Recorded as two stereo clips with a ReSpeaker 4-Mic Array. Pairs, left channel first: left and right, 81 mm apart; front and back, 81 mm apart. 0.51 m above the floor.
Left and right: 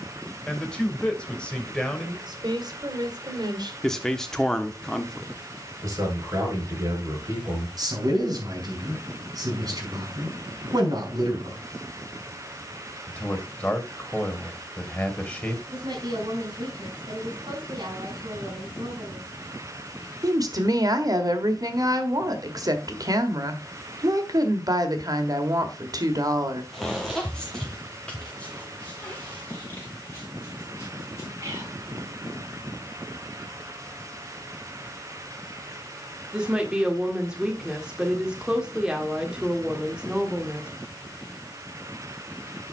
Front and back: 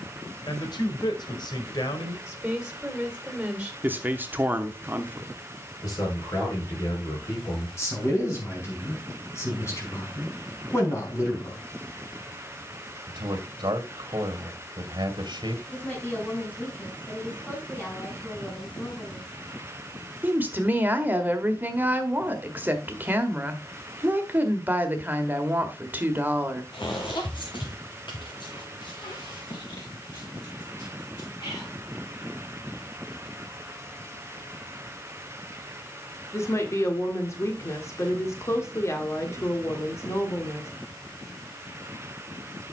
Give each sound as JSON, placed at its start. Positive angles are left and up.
{"t": 0.5, "sound": "a man speaking", "azimuth_deg": 10, "distance_m": 1.9}
{"t": 2.3, "sound": "a woman speaking", "azimuth_deg": -105, "distance_m": 2.0}
{"t": 3.8, "sound": "a man speaking", "azimuth_deg": 165, "distance_m": 1.0}
{"t": 5.8, "sound": "a man speaking", "azimuth_deg": -45, "distance_m": 6.0}
{"t": 7.8, "sound": "a man speaking", "azimuth_deg": -55, "distance_m": 4.5}
{"t": 13.1, "sound": "a man speaking", "azimuth_deg": 155, "distance_m": 1.9}
{"t": 15.7, "sound": "a woman speaking", "azimuth_deg": -65, "distance_m": 5.0}
{"t": 20.2, "sound": "a woman speaking", "azimuth_deg": -115, "distance_m": 1.6}
{"t": 26.7, "sound": "footsteps", "azimuth_deg": 0, "distance_m": 2.5}
{"t": 31.4, "sound": "whispering", "azimuth_deg": -40, "distance_m": 6.5}
{"t": 36.3, "sound": "a woman speaking", "azimuth_deg": -15, "distance_m": 1.6}